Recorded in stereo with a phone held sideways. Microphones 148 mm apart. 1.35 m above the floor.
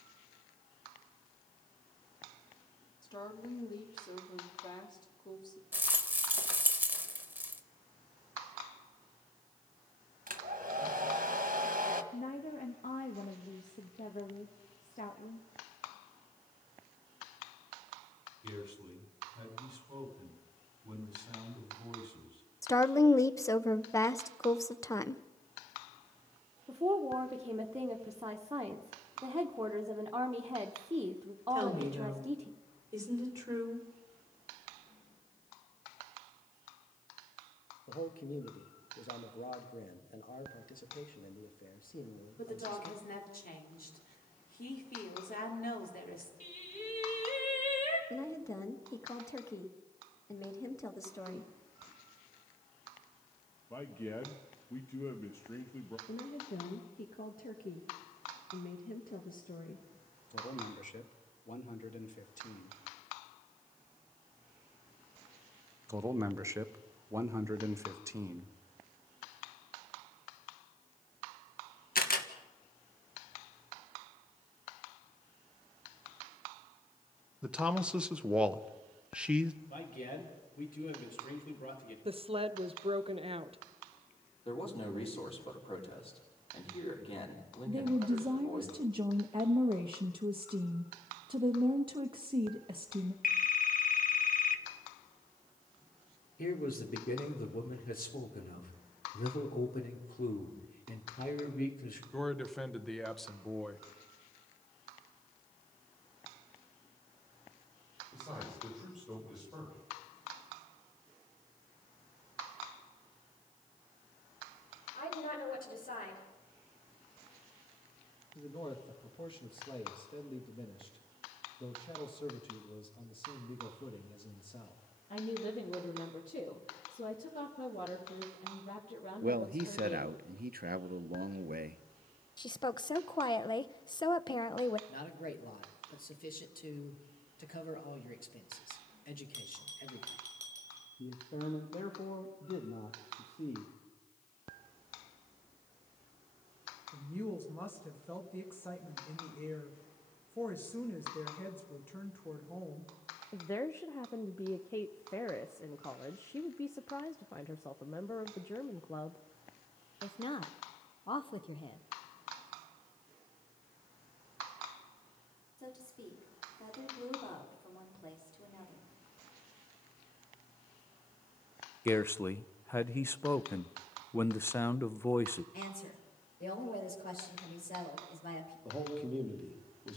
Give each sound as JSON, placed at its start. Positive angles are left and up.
{"t": 3.0, "sound": "a woman speaking", "side_deg": 30, "distance_m": 2.5}
{"t": 5.7, "sound": "a rattle", "side_deg": -10, "distance_m": 1.1}
{"t": 10.3, "sound": "a hair dryer", "side_deg": -60, "distance_m": 1.6}
{"t": 12.1, "sound": "a woman speaking", "side_deg": 60, "distance_m": 1.5}
{"t": 18.4, "sound": "a man speaking", "side_deg": -30, "distance_m": 5.0}
{"t": 22.6, "sound": "a woman speaking", "side_deg": 20, "distance_m": 0.8}
{"t": 26.7, "sound": "a woman speaking", "side_deg": -20, "distance_m": 1.0}
{"t": 31.5, "sound": "a woman speaking", "side_deg": -20, "distance_m": 4.5}
{"t": 37.9, "sound": "a man speaking", "side_deg": 70, "distance_m": 1.7}
{"t": 42.4, "sound": "a woman speaking", "side_deg": 80, "distance_m": 4.0}
{"t": 46.4, "sound": "singing", "side_deg": 55, "distance_m": 4.0}
{"t": 48.1, "sound": "a woman speaking", "side_deg": 20, "distance_m": 1.8}
{"t": 53.7, "sound": "a man speaking", "side_deg": 15, "distance_m": 1.1}
{"t": 56.1, "sound": "a woman speaking", "side_deg": 70, "distance_m": 1.7}
{"t": 60.3, "sound": "a man speaking", "side_deg": 55, "distance_m": 1.7}
{"t": 65.9, "sound": "a man speaking", "side_deg": -20, "distance_m": 1.0}
{"t": 72.0, "sound": "a camera shutter", "side_deg": 80, "distance_m": 1.5}
{"t": 77.4, "sound": "a man speaking", "side_deg": -5, "distance_m": 1.0}
{"t": 79.7, "sound": "a man speaking", "side_deg": 70, "distance_m": 4.5}
{"t": 82.0, "sound": "a woman speaking", "side_deg": -40, "distance_m": 0.9}
{"t": 84.5, "sound": "a man speaking", "side_deg": 40, "distance_m": 4.0}
{"t": 87.7, "sound": "a woman speaking", "side_deg": -35, "distance_m": 1.1}
{"t": 93.2, "sound": "a phone ringing", "side_deg": 65, "distance_m": 1.5}
{"t": 96.4, "sound": "a man speaking", "side_deg": 75, "distance_m": 3.0}
{"t": 102.1, "sound": "a man speaking", "side_deg": 0, "distance_m": 1.1}
{"t": 108.1, "sound": "a man speaking", "side_deg": -5, "distance_m": 6.0}
{"t": 114.9, "sound": "a woman speaking", "side_deg": 75, "distance_m": 6.5}
{"t": 118.3, "sound": "a man speaking", "side_deg": 35, "distance_m": 2.5}
{"t": 125.1, "sound": "a woman speaking", "side_deg": 60, "distance_m": 3.0}
{"t": 129.2, "sound": "a man speaking", "side_deg": -80, "distance_m": 0.7}
{"t": 132.4, "sound": "a woman speaking", "side_deg": 30, "distance_m": 0.7}
{"t": 134.9, "sound": "a man speaking", "side_deg": 70, "distance_m": 2.0}
{"t": 139.3, "sound": "a bell", "side_deg": -20, "distance_m": 4.5}
{"t": 141.0, "sound": "a man speaking", "side_deg": 45, "distance_m": 1.5}
{"t": 146.9, "sound": "a woman speaking", "side_deg": 15, "distance_m": 2.0}
{"t": 153.3, "sound": "a woman speaking", "side_deg": 20, "distance_m": 0.6}
{"t": 160.0, "sound": "a woman speaking", "side_deg": 35, "distance_m": 0.7}
{"t": 165.6, "sound": "a woman speaking", "side_deg": 25, "distance_m": 3.5}
{"t": 171.8, "sound": "a man speaking", "side_deg": 15, "distance_m": 0.5}
{"t": 175.5, "sound": "a woman speaking", "side_deg": 85, "distance_m": 5.0}
{"t": 178.7, "sound": "a man speaking", "side_deg": 5, "distance_m": 3.0}